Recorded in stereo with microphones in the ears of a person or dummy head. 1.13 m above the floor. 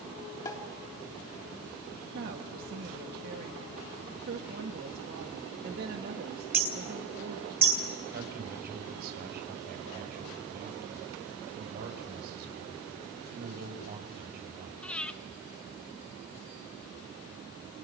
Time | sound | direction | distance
0.5 | a pop | 15° left (ahead or behind) | 2.5 m
2.1 | a woman speaking | 55° right (ahead or behind) | 1.8 m
6.5 | hammering | 5° right (ahead or behind) | 1.4 m
8.1 | a man speaking | 55° right (ahead or behind) | 5 m
14.8 | breathing | 5° left (ahead or behind) | 1.6 m